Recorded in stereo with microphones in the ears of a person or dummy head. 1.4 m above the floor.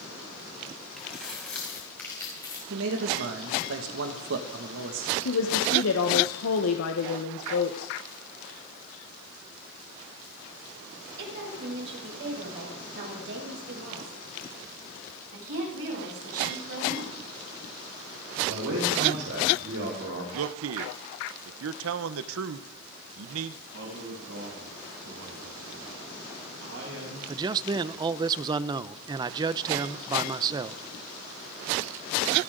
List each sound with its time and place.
1.0 s keys jangling: centre (ahead or behind), 6 m; by 2.6 s 20° left (ahead or behind), 4.5 m
2.7 s a man speaking: 65° right (ahead or behind), 2 m
5.2 s a woman speaking: 85° left, 1.2 m
11.2 s a woman speaking: 65° right (ahead or behind), 7 m
15.3 s a woman speaking: 85° right, 8.5 m
18.5 s a man speaking: 85° right, 6.5 m
20.3 s a man speaking: 80° right, 0.9 m
23.7 s a man speaking: 90° right, 8.5 m
27.3 s a man speaking: 25° right (ahead or behind), 0.6 m